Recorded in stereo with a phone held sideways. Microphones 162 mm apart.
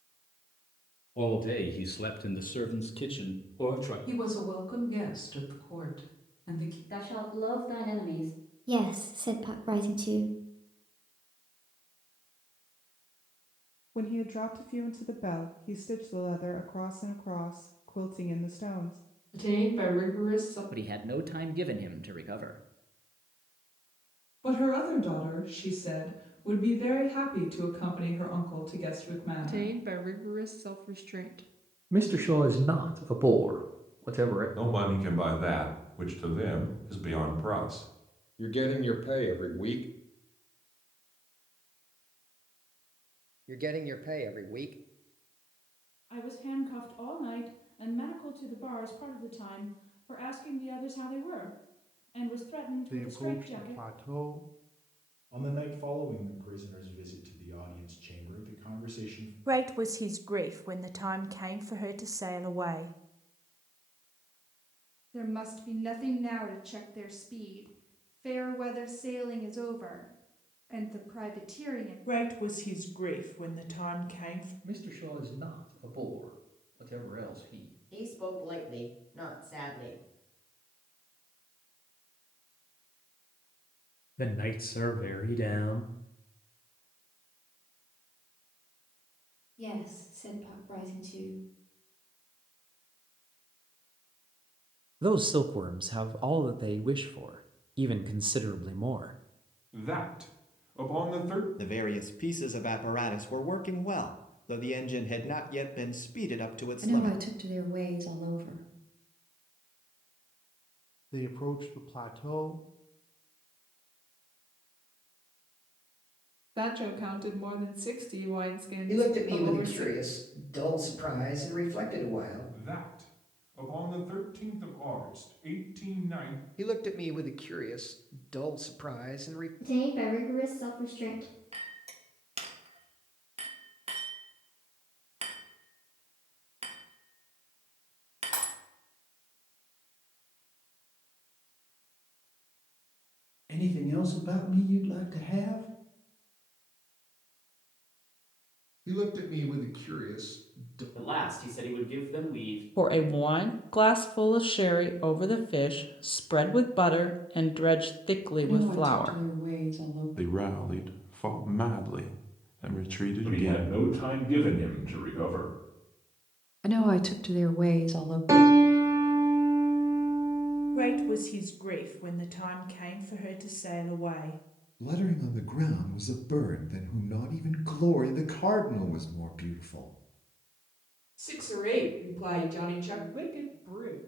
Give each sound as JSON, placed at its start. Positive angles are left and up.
{"t": 1.2, "sound": "a man speaking", "side_deg": 50, "distance_m": 1.0}
{"t": 4.1, "sound": "a woman speaking", "side_deg": 25, "distance_m": 3.0}
{"t": 6.9, "sound": "a woman speaking", "side_deg": 70, "distance_m": 2.0}
{"t": 8.7, "sound": "a woman speaking", "side_deg": -30, "distance_m": 1.0}
{"t": 13.9, "sound": "a woman speaking", "side_deg": 55, "distance_m": 0.5}
{"t": 19.3, "sound": "a woman speaking", "side_deg": 30, "distance_m": 4.0}
{"t": 20.7, "sound": "a man speaking", "side_deg": -75, "distance_m": 0.8}
{"t": 24.4, "sound": "a woman speaking", "side_deg": 40, "distance_m": 4.0}
{"t": 29.4, "sound": "a woman speaking", "side_deg": -80, "distance_m": 0.9}
{"t": 31.9, "sound": "a man speaking", "side_deg": -15, "distance_m": 0.7}
{"t": 34.6, "sound": "a man speaking", "side_deg": 0, "distance_m": 2.0}
{"t": 38.4, "sound": "a man speaking", "side_deg": 40, "distance_m": 1.1}
{"t": 43.5, "sound": "a man speaking", "side_deg": -65, "distance_m": 0.6}
{"t": 46.1, "sound": "a woman speaking", "side_deg": 40, "distance_m": 2.0}
{"t": 52.9, "sound": "a man speaking", "side_deg": -10, "distance_m": 0.9}
{"t": 55.3, "sound": "a man speaking", "side_deg": -50, "distance_m": 1.9}
{"t": 59.5, "sound": "a woman speaking", "side_deg": -20, "distance_m": 0.6}
{"t": 65.1, "sound": "a woman speaking", "side_deg": -5, "distance_m": 1.5}
{"t": 72.1, "sound": "a woman speaking", "side_deg": 55, "distance_m": 1.1}
{"t": 74.6, "sound": "a man speaking", "side_deg": -70, "distance_m": 1.4}
{"t": 77.9, "sound": "a woman speaking", "side_deg": 0, "distance_m": 4.5}
{"t": 84.2, "sound": "a man speaking", "side_deg": 65, "distance_m": 0.6}
{"t": 89.6, "sound": "a woman speaking", "side_deg": 45, "distance_m": 3.5}
{"t": 95.0, "sound": "a man speaking", "side_deg": -30, "distance_m": 0.5}
{"t": 99.7, "sound": "a man speaking", "side_deg": -5, "distance_m": 1.9}
{"t": 101.6, "sound": "a man speaking", "side_deg": 55, "distance_m": 0.8}
{"t": 106.8, "sound": "a woman speaking", "side_deg": -65, "distance_m": 1.2}
{"t": 111.1, "sound": "a man speaking", "side_deg": 30, "distance_m": 0.8}
{"t": 116.6, "sound": "a woman speaking", "side_deg": -30, "distance_m": 1.3}
{"t": 118.9, "sound": "a man speaking", "side_deg": 15, "distance_m": 4.5}
{"t": 122.5, "sound": "a man speaking", "side_deg": 0, "distance_m": 4.0}
{"t": 126.6, "sound": "a man speaking", "side_deg": 5, "distance_m": 0.8}
{"t": 129.6, "sound": "a woman speaking", "side_deg": 60, "distance_m": 2.0}
{"t": 131.5, "sound": "a clink", "side_deg": -40, "distance_m": 1.0}
{"t": 138.3, "sound": "breaking glass", "side_deg": 55, "distance_m": 2.5}
{"t": 143.5, "sound": "a man speaking", "side_deg": 20, "distance_m": 2.0}
{"t": 148.9, "sound": "a man speaking", "side_deg": -20, "distance_m": 2.5}
{"t": 150.9, "sound": "a man speaking", "side_deg": 45, "distance_m": 4.0}
{"t": 152.8, "sound": "a woman speaking", "side_deg": 35, "distance_m": 0.7}
{"t": 158.4, "sound": "a woman speaking", "side_deg": -45, "distance_m": 1.8}
{"t": 160.2, "sound": "a man speaking", "side_deg": 10, "distance_m": 1.0}
{"t": 163.2, "sound": "a man speaking", "side_deg": 15, "distance_m": 3.5}
{"t": 166.6, "sound": "a woman speaking", "side_deg": 5, "distance_m": 0.9}
{"t": 168.3, "sound": "a piano", "side_deg": -20, "distance_m": 1.2}
{"t": 170.8, "sound": "a woman speaking", "side_deg": 55, "distance_m": 1.2}
{"t": 174.8, "sound": "a man speaking", "side_deg": 75, "distance_m": 1.0}
{"t": 181.2, "sound": "a woman speaking", "side_deg": 45, "distance_m": 4.0}
{"t": 182.9, "sound": "a woman speaking", "side_deg": -25, "distance_m": 1.7}